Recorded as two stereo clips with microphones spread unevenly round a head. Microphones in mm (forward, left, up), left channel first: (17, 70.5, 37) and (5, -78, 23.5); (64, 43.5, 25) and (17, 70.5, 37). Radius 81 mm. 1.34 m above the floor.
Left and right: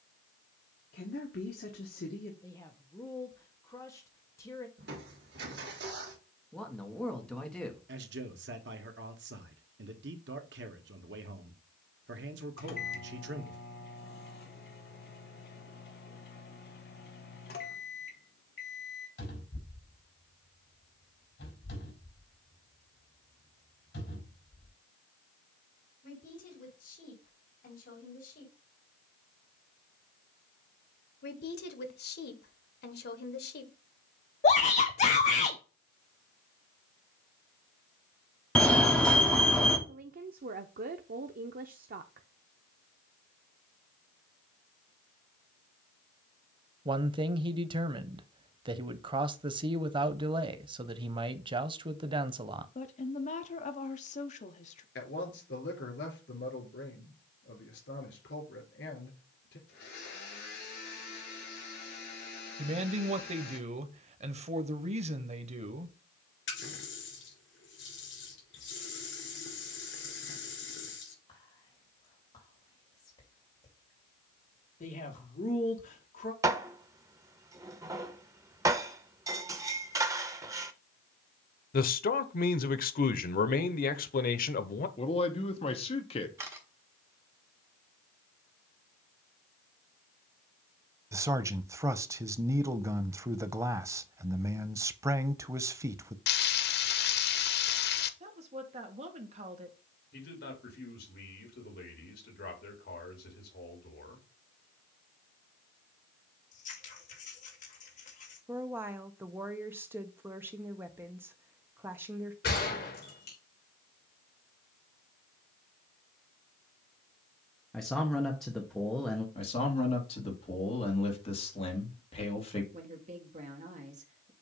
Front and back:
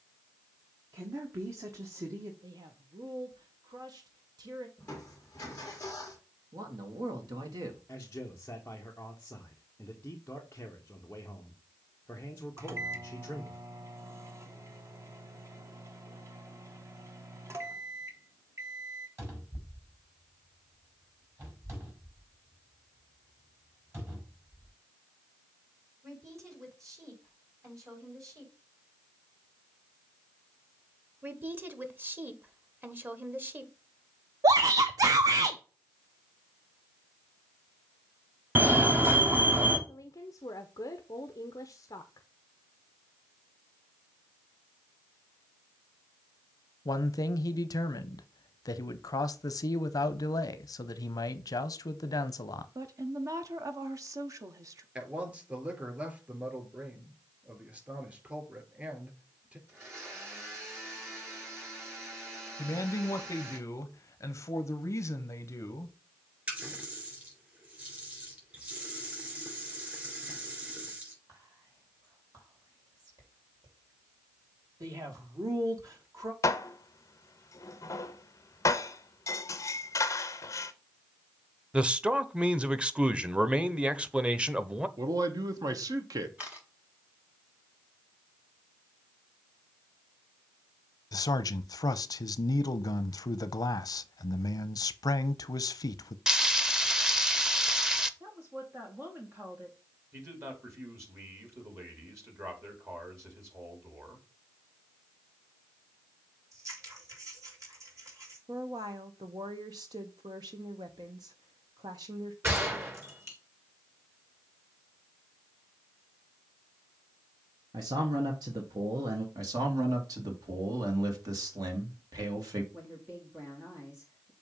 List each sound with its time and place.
0.9 s a woman speaking: 120° left, 1.2 m
2.4 s a man speaking: 160° left, 1.0 m
4.8 s crushing: 105° right, 2 m
6.5 s a man speaking: 175° left, 1.2 m
7.9 s a man speaking: 105° right, 1.2 m
12.6 s a microwave: 115° left, 1.0 m
19.2 s a cupboard door: 105° left, 4.5 m
26.0 s a woman speaking: 125° left, 3.5 m
31.2 s a woman speaking: 90° left, 1.2 m
34.4 s a shout: 135° left, 0.6 m
38.5 s a fire alarm: 170° left, 1.2 m
39.9 s a woman speaking: 65° right, 0.6 m
46.9 s a man speaking: 35° right, 0.7 m
52.8 s a woman speaking: 125° left, 0.9 m
55.0 s a man speaking: 90° left, 3 m
59.7 s a blender: 110° left, 4 m
62.6 s a man speaking: 55° right, 0.8 m
66.5 s a running tap: 90° left, 3.5 m
71.3 s whispering: 145° left, 2 m
74.8 s a man speaking: 125° left, 1.8 m
76.4 s dishes clattering: 30° right, 0.6 m
81.7 s a man speaking: 75° left, 0.8 m
85.0 s a man speaking: 140° left, 1.0 m
86.4 s a camera shutter: 165° right, 1.1 m
91.1 s a man speaking: 20° right, 0.6 m
96.3 s frying: 70° left, 0.7 m
98.2 s a woman speaking: 140° right, 1.2 m
100.1 s a man speaking: 110° left, 2.5 m
106.5 s scissors: 125° left, 2 m
108.5 s a woman speaking: 170° right, 0.8 m
112.4 s a gunshot: 115° left, 4 m
117.7 s a man speaking: 175° left, 0.9 m
119.3 s a man speaking: 140° left, 1.7 m
122.7 s a woman speaking: 135° right, 1.5 m